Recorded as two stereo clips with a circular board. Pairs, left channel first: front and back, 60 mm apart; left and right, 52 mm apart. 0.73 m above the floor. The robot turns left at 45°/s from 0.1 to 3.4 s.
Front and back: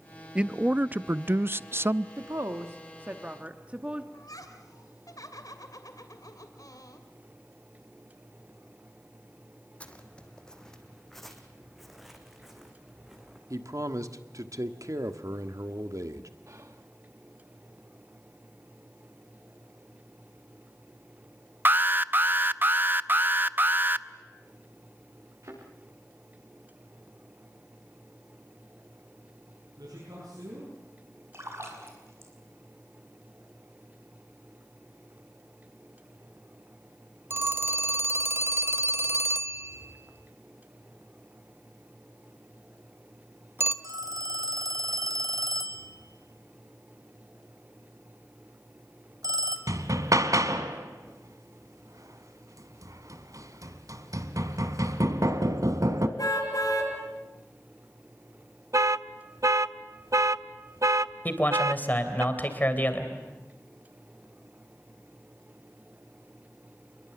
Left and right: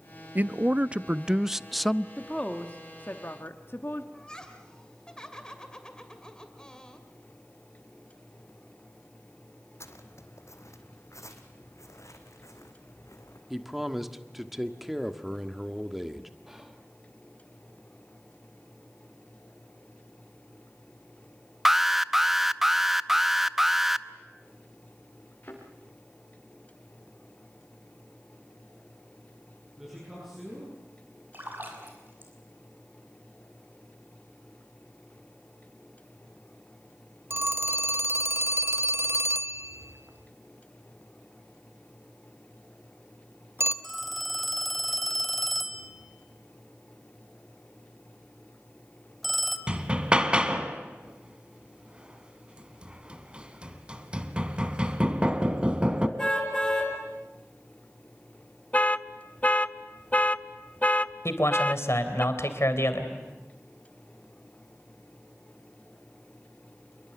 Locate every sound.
0.3 s a man speaking: 115° right, 0.5 m; by 2.1 s 170° left, 0.5 m
2.2 s a woman speaking: 170° left, 1.4 m; by 4.0 s 115° left, 1.4 m
4.1 s laughter: 15° left, 2.5 m
9.8 s footsteps: 70° left, 1.9 m; by 13.4 s 100° left, 3.5 m
13.5 s a man speaking: 175° right, 1.5 m
16.5 s whispering: 170° right, 1.2 m
21.6 s an alarm: 165° right, 0.6 m
25.4 s a thud: 150° left, 9.5 m
29.8 s a man speaking: 170° right, 9.5 m
31.3 s a splash: 135° right, 5 m
37.3 s a phone ringing: 130° right, 1.0 m
43.8 s a phone ringing: straight behind, 2.0 m
49.7 s hammering: 160° right, 1.6 m
56.2 s a car horn: 10° left, 8 m
58.7 s an alarm: 150° left, 0.6 m
61.2 s a man speaking: 60° left, 3 m